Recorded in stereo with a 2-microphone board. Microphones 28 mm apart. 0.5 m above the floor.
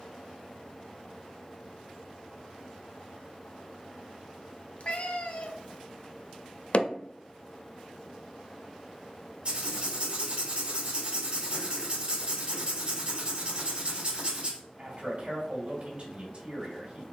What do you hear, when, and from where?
4.8 s a cat meowing: 50° left (ahead or behind), 0.5 m
6.7 s hammering: 50° left (ahead or behind), 0.5 m
9.4 s writing: 50° right (ahead or behind), 1.7 m
14.8 s a man speaking: 50° right (ahead or behind), 1.9 m